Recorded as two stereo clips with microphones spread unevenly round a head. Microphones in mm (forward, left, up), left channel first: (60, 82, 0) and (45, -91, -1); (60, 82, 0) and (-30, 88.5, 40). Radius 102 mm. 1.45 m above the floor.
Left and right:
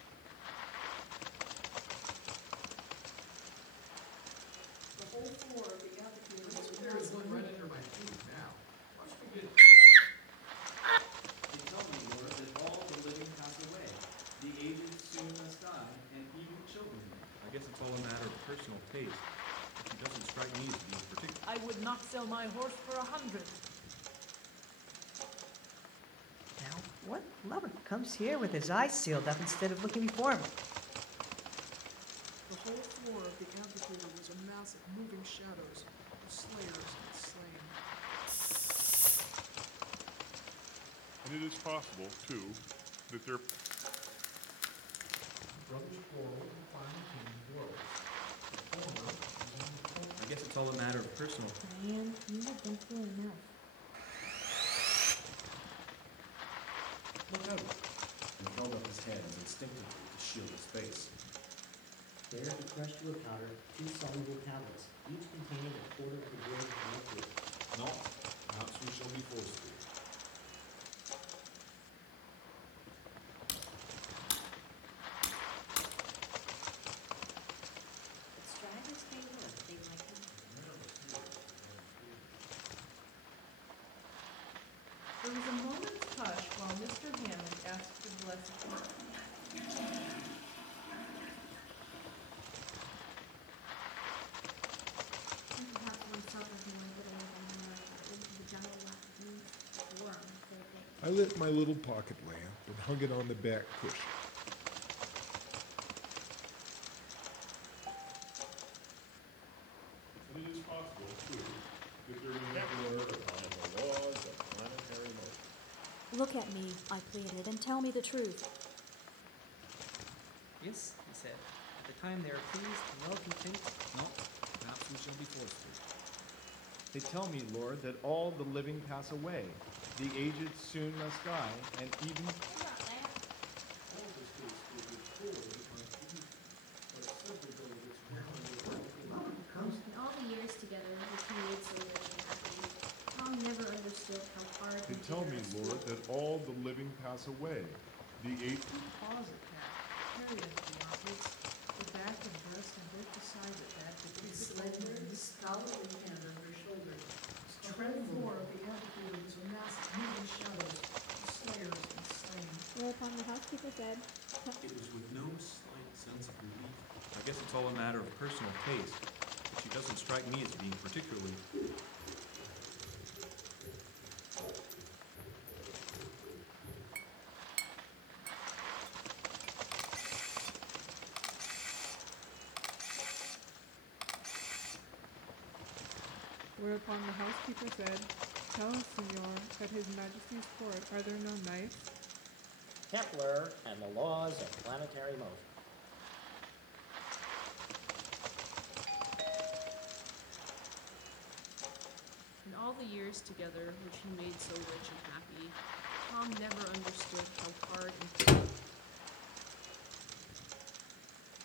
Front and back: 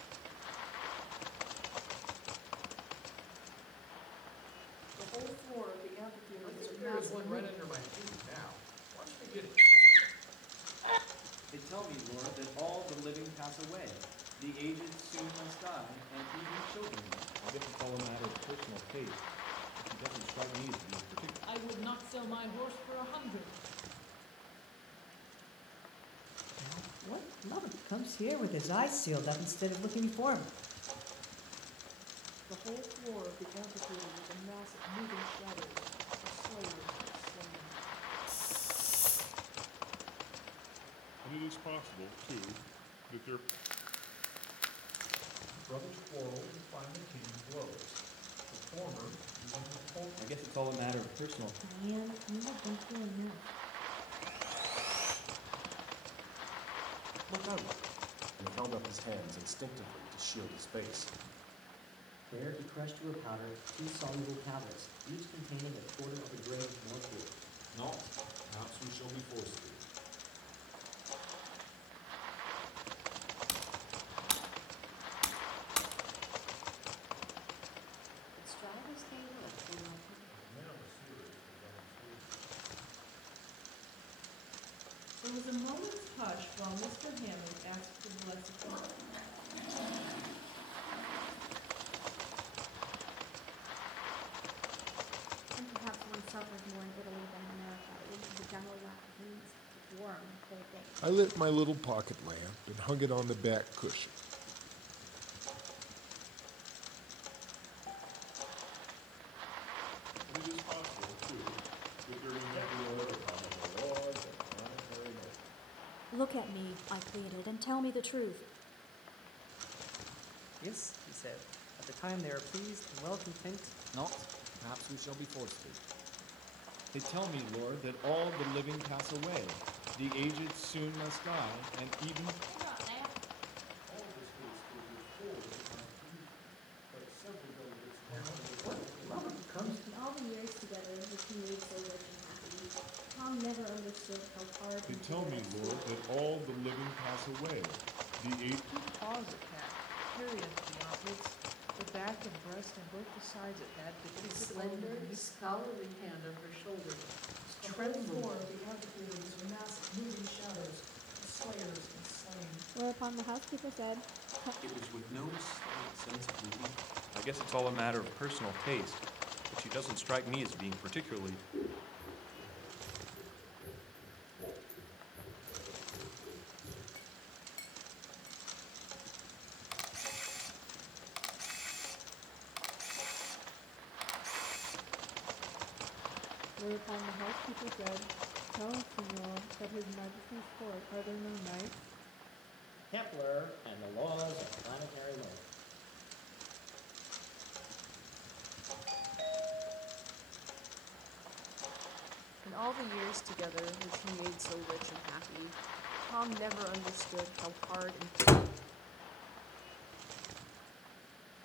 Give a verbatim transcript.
The whole floor of the amphitheater is massive. There's one right under my feet now. Watch me get it. They tell me, Lord, that all the living pass away. The aged soon must die, and even children. I get to call a matter of personal taste. It doesn't strike me as being particular. I would not sell my horse for a hundred. Now, what lover comes here with his eyes sealed up instead of looking before him? The whole floor of the amphitheater was a mass of moving shadows, of slayers and slain. And it is possible, too, that their brothers quarreled and finally came to blows. The former is on the pole. I guess it's all a matter of personal. Diane, you have been through enough. Look out! He held up his hands instinctively to shield his face. There he crushed to a powder two soluble tablets, each containing a quarter of a grain of mercury. Not, perhaps we shall be forced to. There was a moment's hush while Mister Hammond asked to bless the Lord. And perhaps one suffers more in Italy than in America due to the general lack of means of worm for the day. I lit my little pocket lamp and hung it on the back cushion. And it is possible, too, that there may not be order on the laws of planetary motion. Look at me, I pleaded, and tell me the truth. Yes, he said. At the time they are pleased and well content. Not, perhaps we shall be forced to. They tell me, Lord, that all the living pass away. The aged soon must die, and even... Comes in all the years together, which he made so rich and happy, Tom never understood how hard... They tell me, Lord, that all the living pass away. The aged... Pause it, Pat. Period, the operates. The back and breast and both the sides of that, the slender, scholarly hand on her shoulder. The whole floor of the amphitheater was a mass of moving shadows, slayers and slain. Whereupon the housekeeper said... It was with no slight sense of relief. I guess it's all a matter of personal taste, but she doesn't strike me as being particularly... Whereupon the housekeeper said, "Tell us, Senor, that His Majesty's court, are there no knights?" Kepler and the laws of planetary motion. In all the years together which he made so rich and happy, Tom never understood how hard and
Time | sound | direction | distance
5.0 | a woman speaking | 65° left | 5 m
6.4 | a man speaking | 80° left | 6 m
9.6 | a scream | 130° right | 0.6 m
11.5 | a man speaking | 80° left | 3 m
17.4 | a man speaking | 135° right | 1.4 m
21.5 | a woman speaking | 15° right | 2 m
26.6 | a man speaking | straight ahead | 1.6 m
32.5 | a woman speaking | 90° right | 1.6 m
38.3 | a hiss | 15° right | 4 m
41.2 | a man speaking | 10° right | 0.8 m
43.5 | frying | 80° left | 0.9 m
45.6 | a man speaking | 75° left | 8 m
50.2 | a man speaking | 135° right | 1.6 m
51.6 | a woman speaking | 160° right | 1.9 m
53.9 | sawing | 130° right | 0.9 m
57.3 | a man speaking | 135° left | 2 m
62.3 | a man speaking | 140° left | 3.5 m
67.8 | a man speaking | 30° left | 4 m
73.5 | typing on a keyboard | 85° left | 2.5 m
78.4 | a woman speaking | 35° left | 3 m
80.3 | a man speaking | 65° left | 8.5 m
85.2 | a woman speaking | 175° left | 2.5 m
88.6 | a toilet flushing | 35° left | 7 m
95.6 | a woman speaking | 110° left | 1.9 m
101.0 | a man speaking | 140° left | 0.6 m
107.9 | a piano | 35° right | 1.2 m
110.3 | a man speaking | 150° left | 4 m
112.5 | a man speaking | 50° right | 2 m
116.1 | a woman speaking | 20° left | 1.1 m
120.6 | a man speaking | 60° left | 1.7 m
123.9 | a man speaking | 125° left | 1.0 m
126.9 | a man speaking | 170° left | 1.0 m
132.5 | a woman speaking | 155° left | 3 m
133.9 | a man speaking | 60° left | 7.5 m
138.1 | a man speaking | 90° left | 5.5 m
139.9 | a woman speaking | 105° right | 1.8 m
144.9 | a man speaking | 175° left | 1.1 m
148.7 | a woman speaking | 70° left | 2.5 m
154.2 | a woman speaking | 75° left | 5 m
157.6 | a woman speaking | 65° left | 6.5 m
162.8 | a woman speaking | 150° left | 0.6 m
164.6 | a man speaking | 80° left | 3 m
167.1 | a man speaking | 90° left | 1.4 m
171.5 | scissors | 50° left | 6.5 m
176.9 | a clink | 90° right | 0.7 m
179.7 | a camera shutter | 165° left | 1.1 m
186.6 | a woman speaking | 70° right | 0.7 m
192.9 | a man speaking | 30° right | 1.9 m
198.9 | a doorbell | 140° right | 1.9 m
202.4 | a woman speaking | 125° left | 0.9 m
208.2 | a door slam | 75° left | 0.6 m